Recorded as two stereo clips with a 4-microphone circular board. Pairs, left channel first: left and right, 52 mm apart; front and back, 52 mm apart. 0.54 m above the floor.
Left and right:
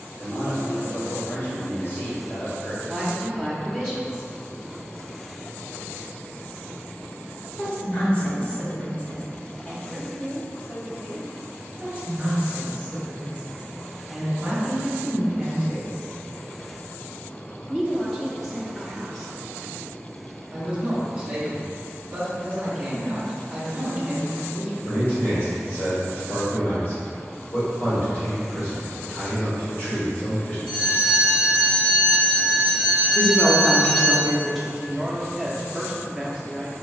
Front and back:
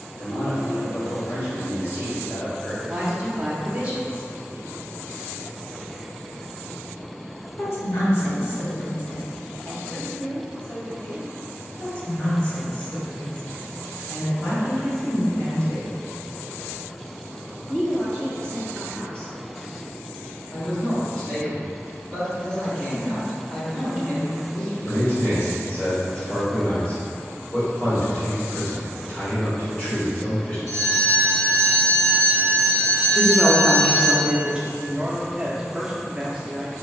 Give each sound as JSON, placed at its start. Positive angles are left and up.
{"t": 0.2, "sound": "a man speaking", "azimuth_deg": 40, "distance_m": 1.7}
{"t": 2.9, "sound": "a woman speaking", "azimuth_deg": -155, "distance_m": 0.7}
{"t": 7.6, "sound": "a woman speaking", "azimuth_deg": 30, "distance_m": 1.6}
{"t": 9.8, "sound": "a woman speaking", "azimuth_deg": -20, "distance_m": 1.9}
{"t": 11.8, "sound": "a woman speaking", "azimuth_deg": -40, "distance_m": 1.9}
{"t": 17.7, "sound": "a woman speaking", "azimuth_deg": -5, "distance_m": 0.9}
{"t": 20.5, "sound": "a man speaking", "azimuth_deg": -55, "distance_m": 1.3}
{"t": 24.9, "sound": "a man speaking", "azimuth_deg": 55, "distance_m": 1.6}
{"t": 30.7, "sound": "a bell", "azimuth_deg": 20, "distance_m": 1.8}
{"t": 33.1, "sound": "a woman speaking", "azimuth_deg": 175, "distance_m": 0.7}
{"t": 34.8, "sound": "a man speaking", "azimuth_deg": -135, "distance_m": 0.7}